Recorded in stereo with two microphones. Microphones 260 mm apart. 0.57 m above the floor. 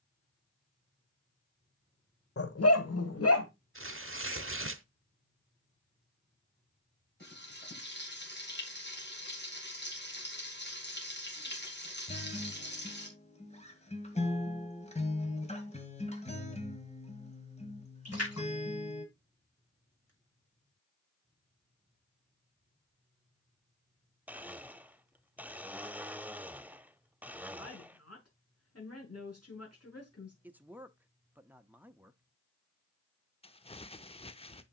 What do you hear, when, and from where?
2.4 s a dog barking: 65° left (ahead or behind), 0.8 m
3.8 s tearing paper: 55° right (ahead or behind), 0.8 m
7.2 s frying: 45° left (ahead or behind), 4 m
12.1 s a guitar: 25° left (ahead or behind), 1.6 m
18.1 s a splash: 85° left, 7 m
24.3 s a blender: 5° right (ahead or behind), 0.5 m
27.6 s a woman speaking: 80° left, 5.5 m
30.4 s a man speaking: 5° right (ahead or behind), 0.7 m
33.4 s crumpling: 25° left (ahead or behind), 0.6 m